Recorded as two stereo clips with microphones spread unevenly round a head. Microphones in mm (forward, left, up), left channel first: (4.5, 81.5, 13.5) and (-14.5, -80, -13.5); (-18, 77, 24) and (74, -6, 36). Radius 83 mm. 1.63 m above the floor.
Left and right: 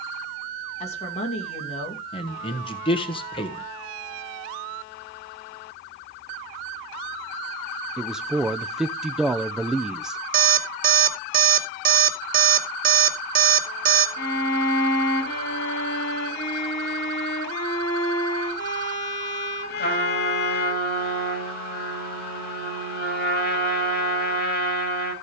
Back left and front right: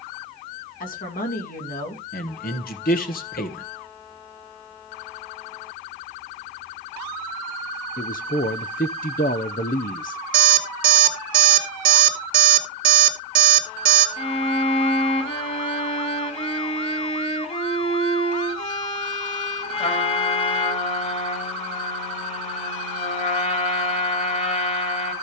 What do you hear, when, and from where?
0.8 s a woman speaking: 135° left, 3 m
2.1 s a man speaking: 140° left, 1.2 m
8.0 s a man speaking: 170° left, 0.6 m
10.3 s an alarm clock: 55° right, 2 m
14.2 s a violin: 100° left, 3 m
19.8 s a trumpet: 110° left, 4 m